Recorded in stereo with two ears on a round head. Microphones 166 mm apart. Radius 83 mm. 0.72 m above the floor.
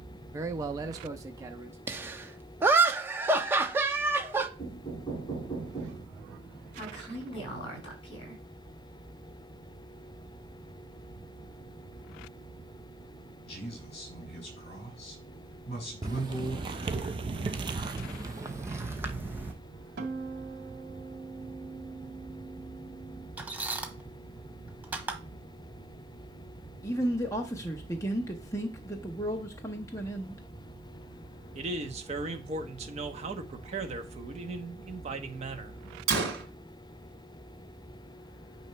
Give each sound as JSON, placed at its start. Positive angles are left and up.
{"t": 0.3, "sound": "a man speaking", "side_deg": -15, "distance_m": 0.6}
{"t": 1.9, "sound": "laughter", "side_deg": -10, "distance_m": 0.9}
{"t": 4.6, "sound": "knocking", "side_deg": 25, "distance_m": 5.0}
{"t": 6.8, "sound": "a woman speaking", "side_deg": 30, "distance_m": 5.5}
{"t": 13.4, "sound": "a man speaking", "side_deg": 35, "distance_m": 6.5}
{"t": 16.0, "sound": "footsteps", "side_deg": -20, "distance_m": 1.2}
{"t": 20.0, "sound": "a guitar", "side_deg": -65, "distance_m": 2.5}
{"t": 23.4, "sound": "a squeak", "side_deg": -10, "distance_m": 1.3}
{"t": 26.8, "sound": "a man speaking", "side_deg": 15, "distance_m": 0.7}
{"t": 31.6, "sound": "a man speaking", "side_deg": -35, "distance_m": 1.1}
{"t": 36.1, "sound": "a gunshot", "side_deg": -80, "distance_m": 2.5}